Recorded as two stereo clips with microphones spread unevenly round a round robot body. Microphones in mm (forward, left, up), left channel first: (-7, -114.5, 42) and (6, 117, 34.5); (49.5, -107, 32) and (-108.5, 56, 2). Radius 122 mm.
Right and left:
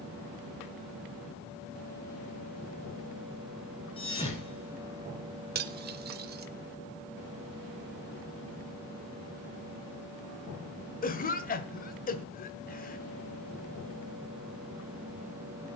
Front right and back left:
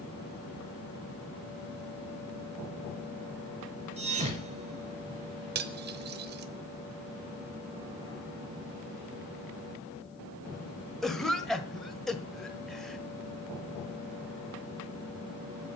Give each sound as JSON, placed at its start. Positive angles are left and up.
{"t": 4.0, "sound": "a thud", "azimuth_deg": -160, "distance_m": 2.5}
{"t": 5.5, "sound": "cutlery clinking", "azimuth_deg": 120, "distance_m": 0.9}
{"t": 11.0, "sound": "a cough", "azimuth_deg": -140, "distance_m": 1.2}